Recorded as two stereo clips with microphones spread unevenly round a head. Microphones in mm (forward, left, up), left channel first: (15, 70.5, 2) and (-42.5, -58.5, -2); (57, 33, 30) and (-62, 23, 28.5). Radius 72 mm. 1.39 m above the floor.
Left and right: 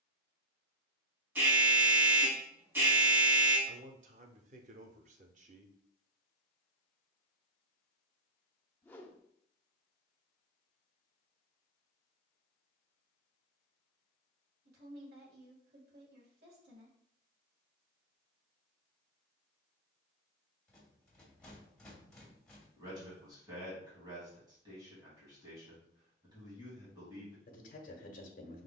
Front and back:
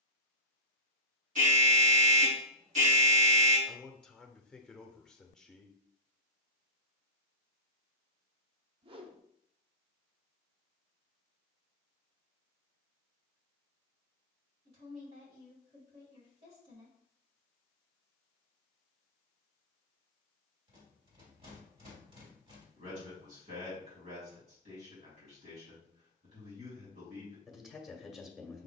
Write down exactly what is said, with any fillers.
"I want time to think it over," said she. The regiment was fed and caressed at station after station until the youth had believed it. The detective had just been with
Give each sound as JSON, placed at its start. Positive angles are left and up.
{"t": 1.4, "sound": "an alarm", "azimuth_deg": 170, "distance_m": 2.5}
{"t": 3.7, "sound": "a man speaking", "azimuth_deg": -80, "distance_m": 0.7}
{"t": 8.8, "sound": "a whoosh", "azimuth_deg": 145, "distance_m": 0.6}
{"t": 14.7, "sound": "a woman speaking", "azimuth_deg": -130, "distance_m": 1.6}
{"t": 20.7, "sound": "a rattle", "azimuth_deg": 150, "distance_m": 2.5}
{"t": 22.8, "sound": "a man speaking", "azimuth_deg": -175, "distance_m": 2.5}
{"t": 27.5, "sound": "a man speaking", "azimuth_deg": 100, "distance_m": 1.3}